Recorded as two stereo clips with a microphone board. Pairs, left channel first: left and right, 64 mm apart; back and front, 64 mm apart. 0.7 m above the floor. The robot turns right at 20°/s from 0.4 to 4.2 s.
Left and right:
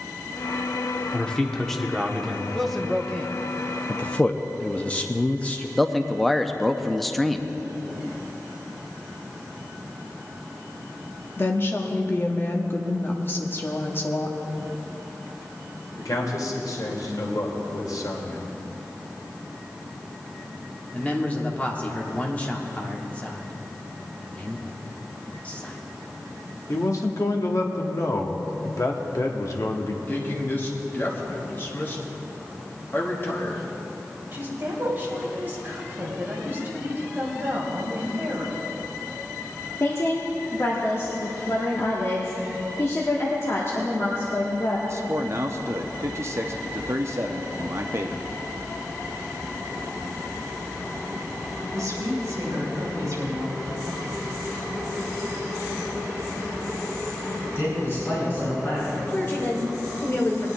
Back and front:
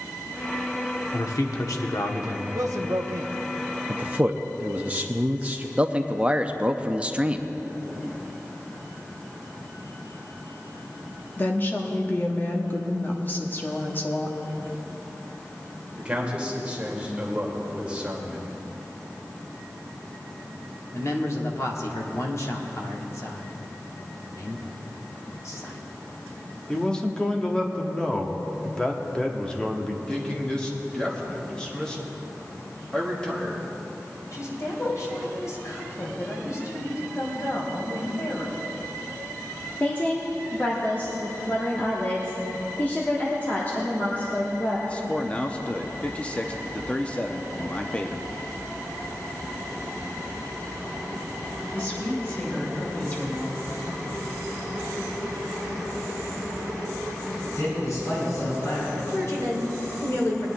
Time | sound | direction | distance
1.1 | a man speaking | 165° left | 1.2 m
2.5 | a man speaking | 5° left | 0.9 m
3.9 | a man speaking | 40° left | 0.6 m
5.8 | a man speaking | 10° left | 0.6 m
11.4 | a woman speaking | 135° left | 1.2 m
16.0 | a man speaking | 70° left | 2 m
20.9 | a man speaking | 155° left | 1.6 m
26.7 | a man speaking | 105° left | 1.3 m
30.1 | a man speaking | 115° left | 1.4 m
34.3 | a woman speaking | 145° right | 3 m
39.8 | a woman speaking | 125° left | 1.5 m
44.9 | a man speaking | 115° right | 0.7 m
51.7 | a woman speaking | 125° right | 4.5 m
57.5 | a man speaking | 145° left | 5 m
59.0 | a woman speaking | 145° left | 3 m